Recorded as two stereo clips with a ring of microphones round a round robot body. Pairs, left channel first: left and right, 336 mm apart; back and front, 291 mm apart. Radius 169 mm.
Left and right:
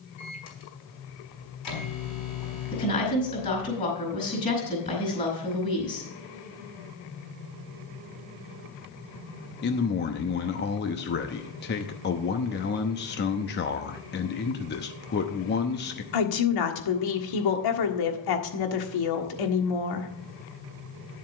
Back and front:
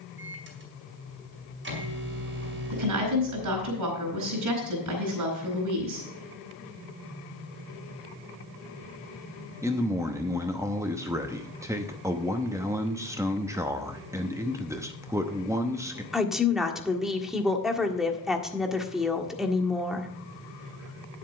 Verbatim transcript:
The connivance of Doctor Walker was suggested by his love for Louise. In the morning, when all is ready, take a one-gallon stone jar, and into this put one sca- I do not believe he will ever live at Netherfield anymore.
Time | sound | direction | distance
0.2 | a microwave | 50° left | 4.5 m
2.7 | a woman speaking | 20° left | 4.5 m
9.6 | a man speaking | 70° left | 0.8 m
16.1 | a woman speaking | 90° left | 1.6 m